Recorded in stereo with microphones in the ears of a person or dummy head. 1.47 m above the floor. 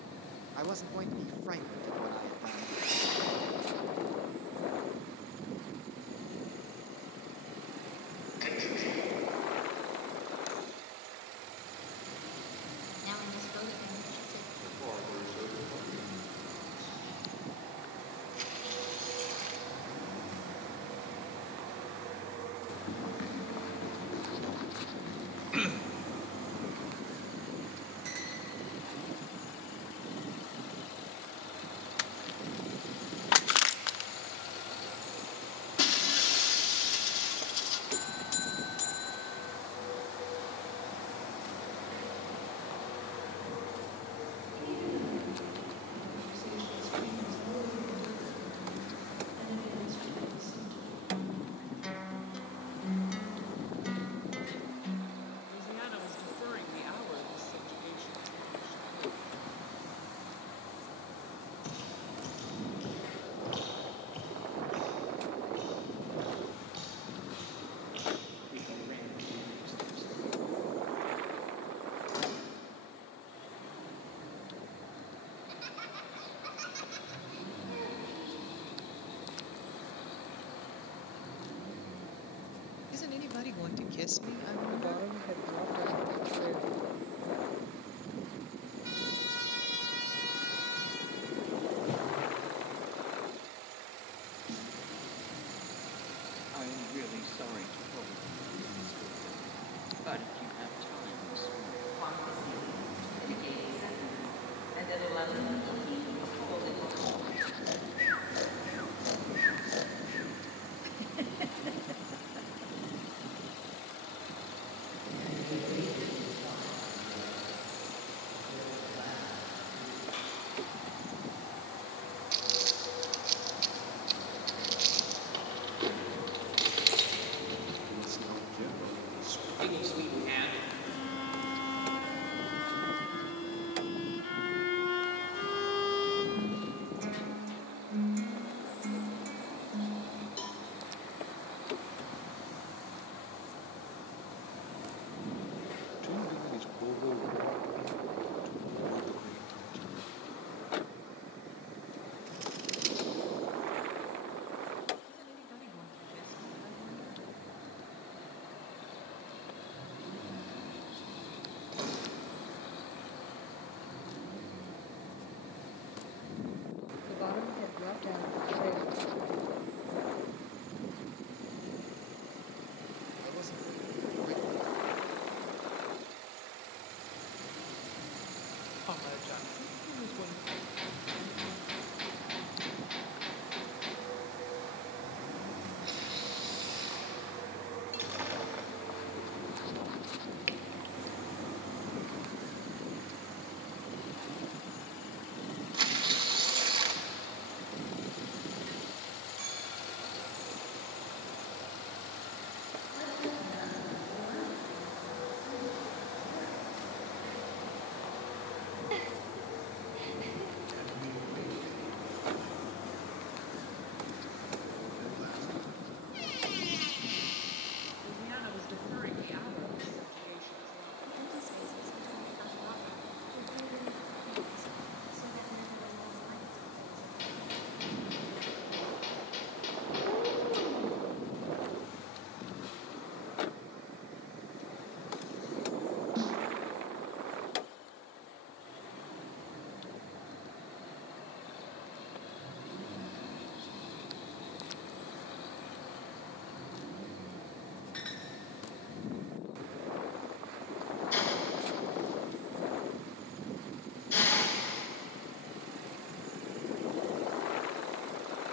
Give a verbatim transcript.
I wasn't going to be frightened at what I had done. Now I must vote again. So far, thirty-seven votes. Isn't anybody going to kiss me, I wonder? The dog had walked off the trail. I am really sorry to bother you, Missus Goodwill, but if you have time this morning... Pharmacy to mitigate symptoms, and at eleven evening toilet hall. Anticipation was fine, my dear, until the last two. You must know Jimbo. Speaking, sweet cat. Pretending as Bobo walked inward toward the great fountain. Isn't anybody going to kiss me, I wonder? The bottom had dropped out of the trail. I wasn't going to be frightened at what I had done. Comrade Jackson, here is one for you. I just learned a new language as soon as I hear it. Kept me awake a long time, my dear dog. If it only lasted. Louisiana was deferring the hour of subjugation's law. The empty spaces between the candelabra were filled in with graffiti's, so that when there was no light, there was a light.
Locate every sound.
0.6 s a man speaking: 65° right (ahead or behind), 0.8 m
2.5 s a zipper: 40° right (ahead or behind), 4.5 m
8.4 s throat clearing: 55° left (ahead or behind), 4.5 m
13.0 s a woman speaking: 85° left, 2.5 m
14.5 s a man speaking: 20° right (ahead or behind), 4 m
18.3 s tearing paper: 40° right (ahead or behind), 1.4 m
22.9 s running footsteps: 75° left (ahead or behind), 7.5 m; by 25.4 s 80° left, 8.5 m
25.5 s throat clearing: 5° right (ahead or behind), 0.6 m
28.1 s a clink: 60° right (ahead or behind), 4 m
32.0 s crushing: 65° left (ahead or behind), 0.5 m
35.8 s breaking glass: 70° left (ahead or behind), 1.9 m
37.9 s a buzzer: 80° left, 1.9 m
44.5 s a woman speaking: 45° right (ahead or behind), 7 m
51.1 s a guitar: 5° right (ahead or behind), 0.7 m
55.5 s a woman speaking: 80° left, 0.9 m
61.6 s footsteps: 60° left (ahead or behind), 4.5 m; by 69.5 s 45° right (ahead or behind), 9.5 m
68.5 s a man speaking: 35° right (ahead or behind), 4 m
72.1 s a door slam: 20° left (ahead or behind), 4.5 m
75.4 s laughter: 80° right, 2.5 m
77.7 s a child speaking: 75° right (ahead or behind), 3 m
82.9 s a woman speaking: 75° left (ahead or behind), 0.6 m
84.7 s a woman speaking: 50° right (ahead or behind), 0.8 m
88.8 s a trumpet: 20° right (ahead or behind), 6 m
91.8 s a whoosh: 40° left (ahead or behind), 1.8 m
94.5 s a snare drum: 70° right (ahead or behind), 0.8 m
96.5 s a woman speaking: 10° right (ahead or behind), 1.8 m
102.0 s a woman speaking: 25° left (ahead or behind), 9 m
107.0 s snoring: 80° left, 1.4 m
110.8 s a giggle: 10° right (ahead or behind), 0.8 m
115.1 s a man speaking: 30° right (ahead or behind), 10 m
120.1 s a clap: 40° left (ahead or behind), 5.5 m
122.3 s crumpling: 55° right (ahead or behind), 1.4 m
125.3 s keys jangling: 25° right (ahead or behind), 2 m
127.9 s a man speaking: 80° right, 2.5 m
129.5 s a man speaking: 65° right (ahead or behind), 4 m
130.8 s a violin: 70° left (ahead or behind), 4.5 m
136.3 s a guitar: 60° right (ahead or behind), 1.5 m
140.4 s a cowbell: 10° left (ahead or behind), 0.9 m
145.9 s a man speaking: 75° left (ahead or behind), 1.3 m
152.3 s scissors: 45° right (ahead or behind), 1.4 m
155.1 s a woman speaking: 10° left (ahead or behind), 2 m
161.7 s a door slam: 30° right (ahead or behind), 5.5 m
167.1 s a woman speaking: 45° left (ahead or behind), 1.1 m
173.2 s a man speaking: 60° right (ahead or behind), 1.7 m
178.8 s a woman speaking: 40° left (ahead or behind), 1.5 m
180.5 s a gunshot: 5° right (ahead or behind), 1.2 m
185.8 s tearing paper: 30° right (ahead or behind), 4.5 m
187.9 s breaking glass: 10° right (ahead or behind), 1.5 m
190.5 s dripping: 15° right (ahead or behind), 0.5 m
195.7 s tearing paper: 25° right (ahead or behind), 1.1 m
199.4 s a clink: 60° right (ahead or behind), 5.5 m
202.9 s a woman speaking: 50° left (ahead or behind), 4 m
208.9 s a giggle: 40° right (ahead or behind), 0.6 m
210.7 s a man speaking: 75° right (ahead or behind), 8 m
216.1 s a squeak: 45° left (ahead or behind), 2 m
218.0 s a woman speaking: 15° right (ahead or behind), 1.9 m
221.1 s a woman speaking: 65° right (ahead or behind), 3 m
227.2 s a gunshot: 45° left (ahead or behind), 3 m
229.9 s a cat meowing: 45° left (ahead or behind), 3 m
236.2 s a snare drum: 20° right (ahead or behind), 1.0 m
247.9 s a clink: 10° left (ahead or behind), 2.5 m
251.1 s a hiss: 10° left (ahead or behind), 2 m